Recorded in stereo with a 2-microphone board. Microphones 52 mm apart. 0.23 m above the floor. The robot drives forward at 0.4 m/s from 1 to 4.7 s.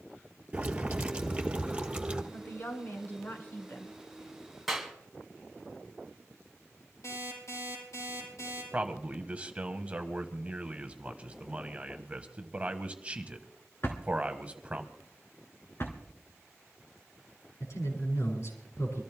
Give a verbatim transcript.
But the young man did not heed them. Probably the stones are worth nearly as much as the money I invested, but I was cheated, for I was prompt. Attendant unknown's poking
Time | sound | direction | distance
0.5 | boiling | 25° right (ahead or behind) | 1.3 m
2.3 | a woman speaking | 45° left (ahead or behind) | 2.0 m
4.7 | a clap | 5° right (ahead or behind) | 1.7 m
7.0 | an alarm clock | 75° left (ahead or behind) | 5.5 m
8.7 | a man speaking | 25° right (ahead or behind) | 1.0 m
13.8 | a drawer | 50° left (ahead or behind) | 1.7 m
17.6 | a man speaking | 60° left (ahead or behind) | 5.5 m